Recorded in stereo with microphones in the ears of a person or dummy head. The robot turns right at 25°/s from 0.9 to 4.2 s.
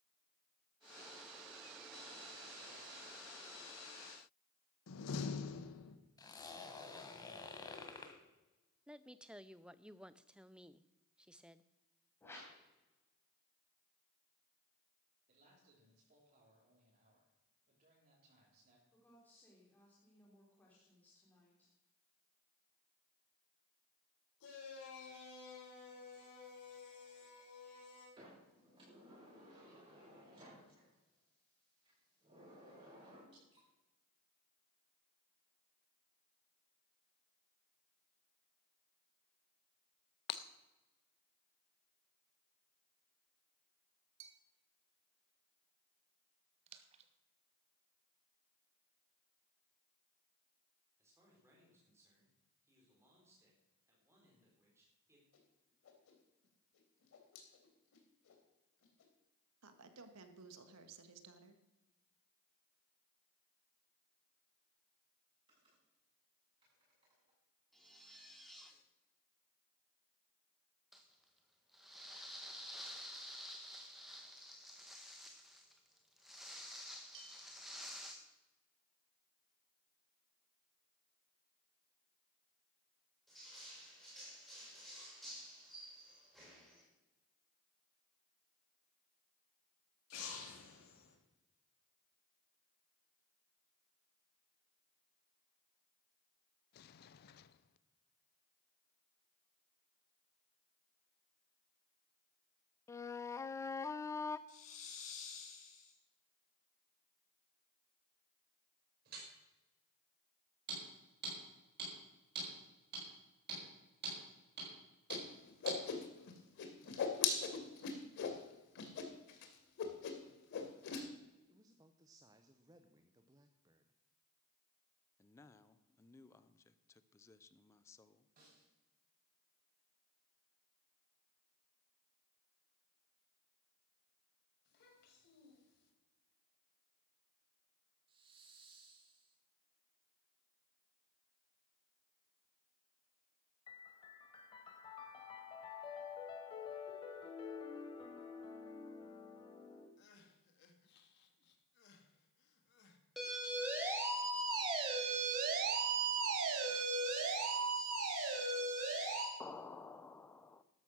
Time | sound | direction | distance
4.9 | a door slam | 85° left | 1.2 m
6.2 | a zipper | 20° left (ahead or behind) | 2.0 m
8.9 | a woman speaking | 5° right (ahead or behind) | 0.5 m
12.2 | a whoosh | 15° left (ahead or behind) | 4 m
15.3 | a man speaking | 45° right (ahead or behind) | 4 m
18.9 | a woman speaking | 10° left (ahead or behind) | 3.5 m
24.4 | a shout | 80° left | 4.5 m
28.2 | a sliding door | 30° right (ahead or behind) | 7.5 m
33.3 | dripping | 25° right (ahead or behind) | 8 m
40.3 | breaking glass | 30° left (ahead or behind) | 0.8 m
44.2 | a bell | 60° right (ahead or behind) | 1.4 m
46.7 | a splash | 35° right (ahead or behind) | 1.3 m
51.0 | a man speaking | 15° right (ahead or behind) | 4.5 m
55.3 | a whoosh | 75° left (ahead or behind) | 3 m
59.6 | a woman speaking | 90° right | 1.6 m
65.5 | typing on a keyboard | 25° right (ahead or behind) | 7.5 m
67.7 | a zipper | 5° left (ahead or behind) | 1.7 m
70.9 | crumpling | 5° right (ahead or behind) | 1.7 m
77.1 | a bell | 70° right (ahead or behind) | 6.5 m
83.3 | crushing | centre (ahead or behind) | 6 m
90.1 | an explosion | 80° left | 3.5 m
96.7 | a sliding door | 50° left (ahead or behind) | 0.7 m
102.9 | a flute | 15° left (ahead or behind) | 0.5 m
104.5 | a hiss | 45° left (ahead or behind) | 2 m
109.0 | dripping | 50° right (ahead or behind) | 5.5 m
110.7 | hammering | 55° right (ahead or behind) | 6.5 m
115.1 | a whoosh | 65° left (ahead or behind) | 2 m
121.5 | a man speaking | 20° right (ahead or behind) | 0.8 m
125.2 | a man speaking | 15° left (ahead or behind) | 0.8 m
128.4 | a snare drum | 45° right (ahead or behind) | 6 m
134.7 | a child speaking | 60° left (ahead or behind) | 5 m
138.1 | a hiss | 30° right (ahead or behind) | 1.3 m
143.7 | a piano | 30° left (ahead or behind) | 1.7 m
150.0 | crying | 60° left (ahead or behind) | 1.9 m
153.2 | a siren | centre (ahead or behind) | 2.5 m
159.4 | an explosion | 10° left (ahead or behind) | 0.7 m